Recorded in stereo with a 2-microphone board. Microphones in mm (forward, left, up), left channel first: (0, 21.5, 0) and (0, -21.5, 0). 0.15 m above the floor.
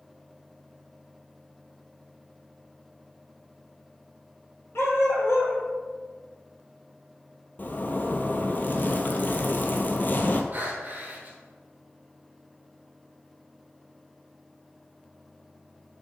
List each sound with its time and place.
4.8 s a dog barking: 65° left (ahead or behind), 1.8 m
7.6 s a zipper: 45° left (ahead or behind), 0.7 m
10.5 s breathing: 40° right (ahead or behind), 1.4 m